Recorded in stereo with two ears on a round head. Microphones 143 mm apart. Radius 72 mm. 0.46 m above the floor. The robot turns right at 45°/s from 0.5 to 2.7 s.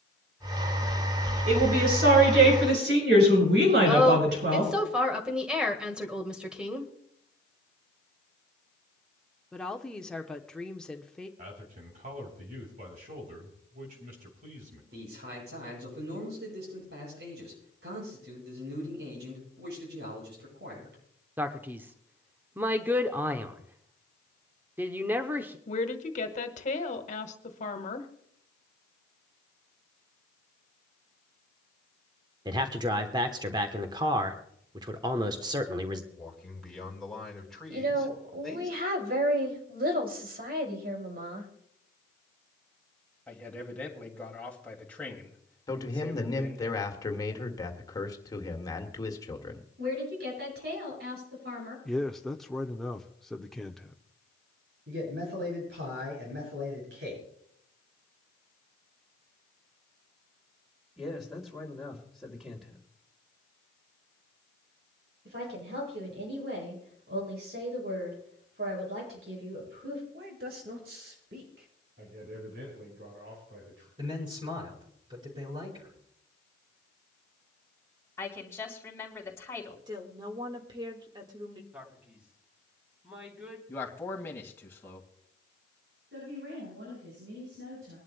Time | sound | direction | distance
1.5 | a woman speaking | 135° right | 8 m
3.9 | a woman speaking | 5° right (ahead or behind) | 1.8 m
9.5 | a woman speaking | 5° left (ahead or behind) | 1.0 m
11.4 | a man speaking | 55° right (ahead or behind) | 3.5 m
14.9 | a man speaking | 75° right (ahead or behind) | 9.5 m
21.4 | a man speaking | 10° right (ahead or behind) | 0.9 m
25.7 | a woman speaking | 50° left (ahead or behind) | 1.6 m
32.5 | a man speaking | 25° right (ahead or behind) | 1.1 m
36.1 | a man speaking | centre (ahead or behind) | 3.5 m
37.7 | a woman speaking | 60° right (ahead or behind) | 2.5 m
43.3 | a man speaking | 10° left (ahead or behind) | 2.5 m
45.7 | a man speaking | 25° left (ahead or behind) | 1.8 m
49.8 | a woman speaking | 70° right (ahead or behind) | 7.5 m
51.9 | a man speaking | centre (ahead or behind) | 0.8 m
54.9 | a man speaking | 80° right | 7 m
61.0 | a man speaking | centre (ahead or behind) | 2.5 m
65.2 | a woman speaking | 70° right (ahead or behind) | 9 m
70.1 | a woman speaking | 65° right (ahead or behind) | 2.5 m
72.0 | a man speaking | 75° right (ahead or behind) | 4 m
74.0 | a man speaking | 35° right (ahead or behind) | 5 m
78.2 | a woman speaking | 15° left (ahead or behind) | 2.5 m
79.9 | a woman speaking | 25° right (ahead or behind) | 1.6 m
81.7 | a man speaking | 10° right (ahead or behind) | 3.5 m
83.7 | a man speaking | 15° left (ahead or behind) | 2.5 m
86.1 | a woman speaking | 85° right | 10 m